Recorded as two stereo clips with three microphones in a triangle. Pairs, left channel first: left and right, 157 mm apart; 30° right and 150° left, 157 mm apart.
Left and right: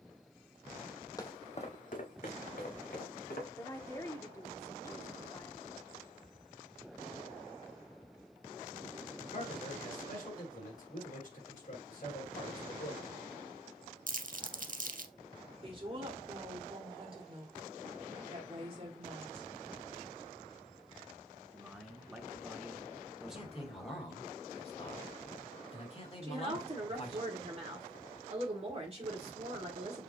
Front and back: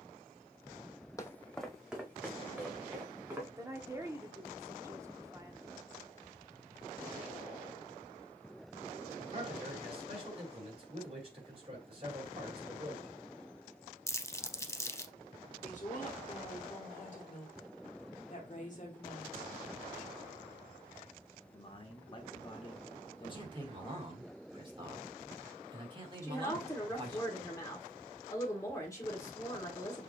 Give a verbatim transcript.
Then I dare you to do something defiantly. The carpenter has special implements with which to construct several parts of the building. It's all up there with one-handed knob that raised overnight. Mine, like the body, we can't take long. There's thought. And I can't leave my... She often a rough word in her mouth. A little more, and she would have sworn like Elizabeth.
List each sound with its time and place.
1.2 s footsteps: 30° left, 0.6 m; by 3.5 s 80° left, 2.5 m
3.6 s a woman speaking: 120° left, 0.7 m
9.2 s a man speaking: 105° left, 3 m
14.1 s crumpling: 100° right, 0.5 m
15.6 s a woman speaking: 45° right, 1.4 m
21.5 s a man speaking: 5° right, 1.0 m
23.2 s a man speaking: 110° left, 1.4 m
26.2 s a woman speaking: 90° right, 1.6 m